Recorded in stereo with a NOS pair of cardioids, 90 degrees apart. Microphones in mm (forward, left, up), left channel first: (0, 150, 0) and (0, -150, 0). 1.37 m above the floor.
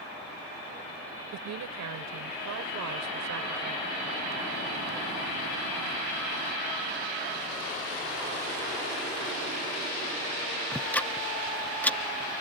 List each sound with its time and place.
1.3 s a woman speaking: 65° right
10.7 s ticking: 5° left